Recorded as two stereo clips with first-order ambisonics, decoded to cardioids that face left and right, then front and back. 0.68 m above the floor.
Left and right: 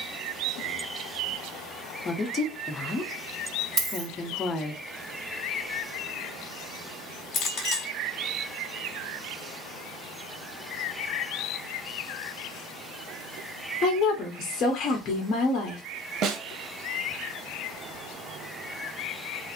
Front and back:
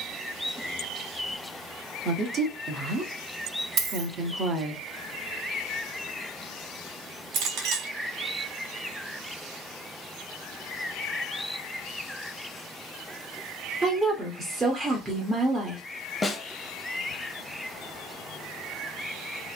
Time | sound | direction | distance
2.0 | a woman speaking | 150° left | 0.6 m
3.8 | a dropped coin | 140° right | 1.1 m
7.3 | a clink | 150° left | 1.2 m
13.8 | a woman speaking | 120° left | 0.7 m
16.2 | a snare drum | 75° right | 0.5 m